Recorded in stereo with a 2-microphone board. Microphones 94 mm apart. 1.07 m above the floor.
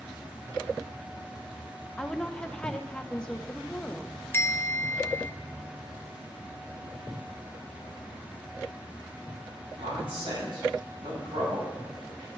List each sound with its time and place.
2.0 s a woman speaking: 10° left (ahead or behind), 0.8 m
4.3 s a bell: 25° left (ahead or behind), 0.7 m
9.8 s a man speaking: 70° right (ahead or behind), 6.5 m